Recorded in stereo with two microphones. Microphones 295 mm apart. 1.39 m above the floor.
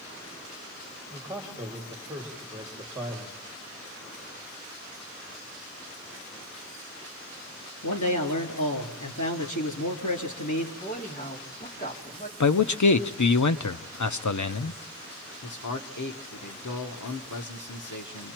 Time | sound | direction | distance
1.1 | a man speaking | 10° right (ahead or behind) | 2.5 m
7.8 | a man speaking | 85° left | 3.5 m
10.8 | a woman speaking | 30° left (ahead or behind) | 3 m
12.4 | a man speaking | 75° left (ahead or behind) | 0.6 m
15.4 | a man speaking | 90° left | 1.1 m